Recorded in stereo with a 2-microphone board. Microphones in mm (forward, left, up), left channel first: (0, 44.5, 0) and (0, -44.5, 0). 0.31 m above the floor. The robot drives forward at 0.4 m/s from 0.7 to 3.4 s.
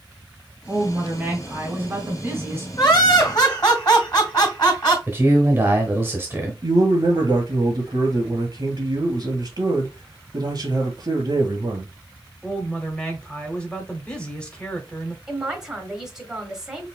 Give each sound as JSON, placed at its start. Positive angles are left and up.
{"t": 0.7, "sound": "a woman speaking", "side_deg": -20, "distance_m": 1.7}
{"t": 2.8, "sound": "laughter", "side_deg": 45, "distance_m": 2.0}
{"t": 5.1, "sound": "a man speaking", "side_deg": -25, "distance_m": 0.9}
{"t": 6.6, "sound": "a man speaking", "side_deg": -45, "distance_m": 2.0}
{"t": 12.4, "sound": "a woman speaking", "side_deg": 10, "distance_m": 1.0}
{"t": 15.3, "sound": "a man speaking", "side_deg": -5, "distance_m": 1.2}